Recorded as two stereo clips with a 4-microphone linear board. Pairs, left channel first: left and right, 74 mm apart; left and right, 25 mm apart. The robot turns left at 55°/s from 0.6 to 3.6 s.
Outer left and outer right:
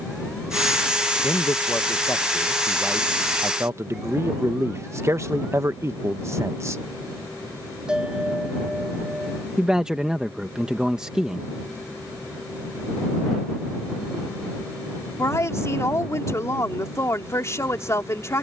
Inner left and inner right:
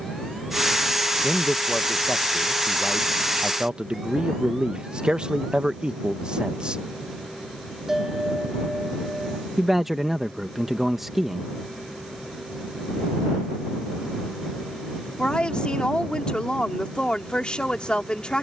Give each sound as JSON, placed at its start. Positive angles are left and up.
{"t": 1.2, "sound": "a man speaking", "side_deg": 55}
{"t": 7.9, "sound": "a bell", "side_deg": -15}
{"t": 9.6, "sound": "a man speaking", "side_deg": -10}
{"t": 15.2, "sound": "a woman speaking", "side_deg": 40}